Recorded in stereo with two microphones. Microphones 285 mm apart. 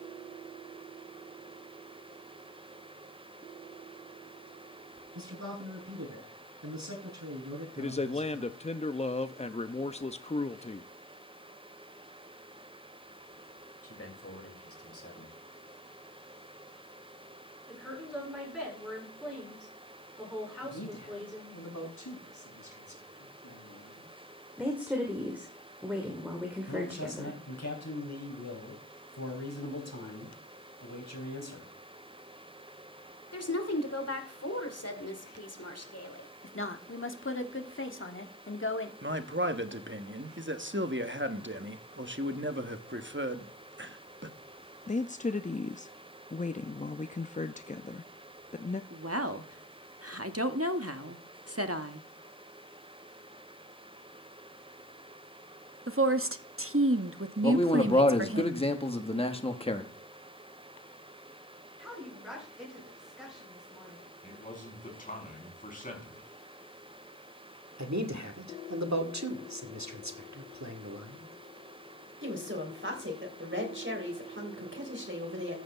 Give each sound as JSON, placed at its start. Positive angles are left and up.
{"t": 5.2, "sound": "a man speaking", "side_deg": -65, "distance_m": 8.5}
{"t": 7.8, "sound": "a man speaking", "side_deg": 20, "distance_m": 0.5}
{"t": 13.8, "sound": "a man speaking", "side_deg": 50, "distance_m": 4.0}
{"t": 17.7, "sound": "a woman speaking", "side_deg": -5, "distance_m": 8.5}
{"t": 20.6, "sound": "a man speaking", "side_deg": 80, "distance_m": 6.5}
{"t": 24.6, "sound": "a woman speaking", "side_deg": -5, "distance_m": 2.0}
{"t": 26.7, "sound": "a man speaking", "side_deg": 65, "distance_m": 4.0}
{"t": 33.3, "sound": "a woman speaking", "side_deg": 55, "distance_m": 2.5}
{"t": 36.4, "sound": "a woman speaking", "side_deg": 45, "distance_m": 1.4}
{"t": 39.0, "sound": "a man speaking", "side_deg": -40, "distance_m": 1.1}
{"t": 44.9, "sound": "a woman speaking", "side_deg": 25, "distance_m": 0.5}
{"t": 48.9, "sound": "a woman speaking", "side_deg": -55, "distance_m": 1.1}
{"t": 55.9, "sound": "a woman speaking", "side_deg": -45, "distance_m": 0.9}
{"t": 57.4, "sound": "a man speaking", "side_deg": 20, "distance_m": 1.3}
{"t": 61.8, "sound": "a woman speaking", "side_deg": 0, "distance_m": 8.0}
{"t": 64.2, "sound": "a man speaking", "side_deg": 25, "distance_m": 5.5}
{"t": 67.8, "sound": "a man speaking", "side_deg": -65, "distance_m": 1.8}
{"t": 72.2, "sound": "a woman speaking", "side_deg": -40, "distance_m": 3.5}